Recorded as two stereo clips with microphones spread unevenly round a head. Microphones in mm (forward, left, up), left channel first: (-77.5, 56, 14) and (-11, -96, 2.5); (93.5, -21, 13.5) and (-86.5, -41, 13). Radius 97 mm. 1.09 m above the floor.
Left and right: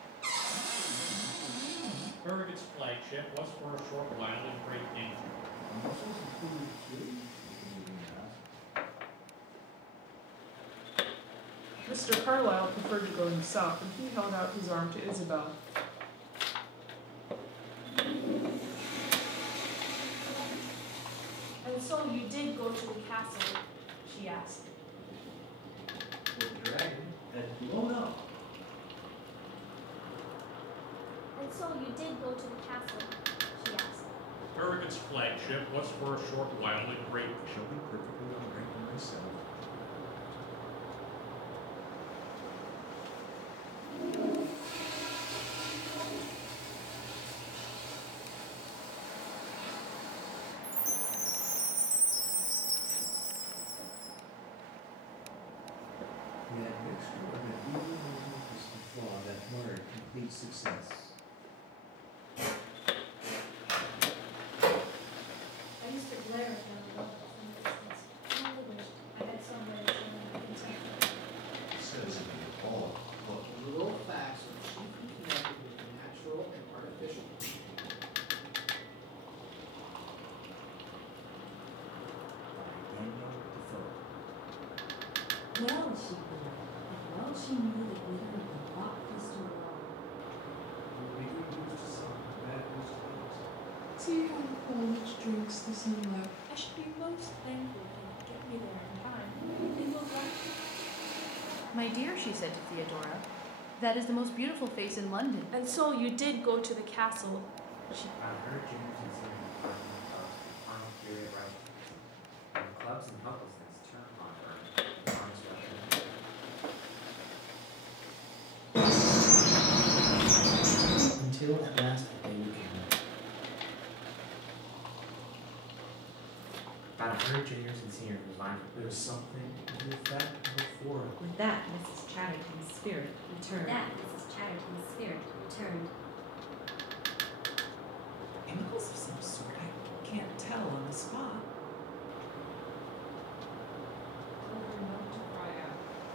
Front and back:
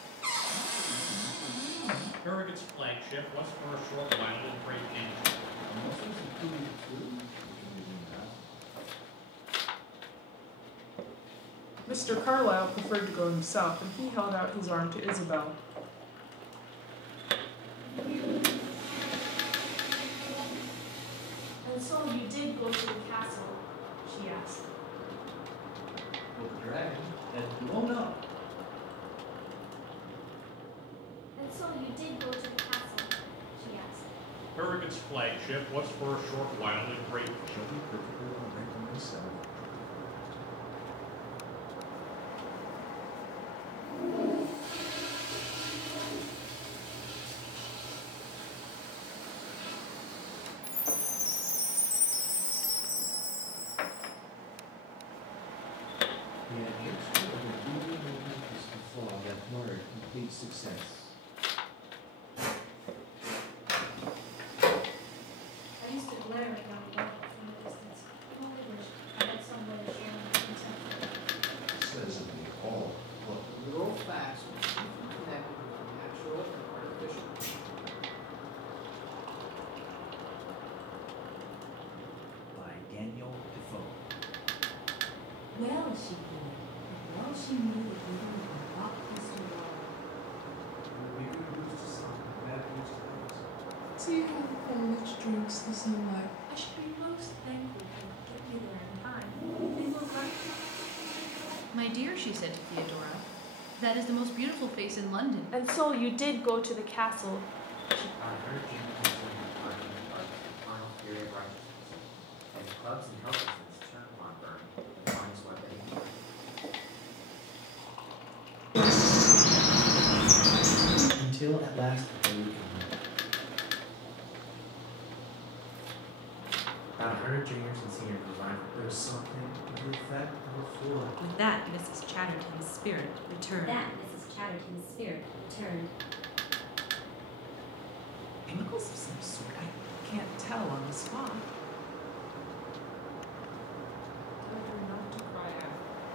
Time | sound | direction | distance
0.2 | a cupboard door | 95° right | 1.0 m
2.2 | a man speaking | straight ahead | 1.2 m
5.7 | a man speaking | 10° right | 1.2 m
11.9 | a woman speaking | 40° right | 0.5 m
17.9 | a toilet flushing | 120° left | 0.7 m
21.6 | a woman speaking | 150° right | 1.4 m
26.4 | a man speaking | 100° left | 2 m
31.4 | a woman speaking | 155° right | 0.5 m
34.6 | a man speaking | 100° left | 0.8 m
37.4 | a man speaking | 75° left | 0.6 m
43.8 | a toilet flushing | 105° right | 1.6 m
50.6 | a chime | 70° right | 1.9 m
56.5 | a man speaking | 75° left | 2 m
62.4 | footsteps | 125° left | 1.6 m
63.7 | a microwave | 35° right | 1.1 m
65.8 | a woman speaking | 95° left | 1.4 m
71.7 | a man speaking | 115° left | 1.4 m
73.5 | a man speaking | 80° right | 1.8 m
77.4 | a clunk | 85° left | 1.9 m
82.5 | a man speaking | 65° right | 0.6 m
85.5 | a woman speaking | 40° left | 1.0 m
90.8 | a man speaking | 60° left | 2 m
94.0 | a woman speaking | 20° left | 0.8 m
96.5 | a woman speaking | 170° left | 0.8 m
99.2 | a toilet flushing | 100° right | 0.6 m
101.7 | a woman speaking | 170° right | 0.6 m
105.5 | a woman speaking | 75° right | 0.5 m
108.2 | a man speaking | 115° left | 0.9 m
115.1 | a clap | 60° left | 1.0 m
118.8 | a bird | 35° left | 0.7 m
121.2 | a man speaking | 75° right | 1.3 m
127.0 | a man speaking | 100° right | 2.5 m
128.8 | a man speaking | 35° left | 1.4 m
131.2 | a woman speaking | 10° left | 0.6 m
133.5 | a woman speaking | 70° left | 1.7 m
138.5 | a woman speaking | 100° left | 0.6 m
144.4 | a woman speaking | 25° left | 0.9 m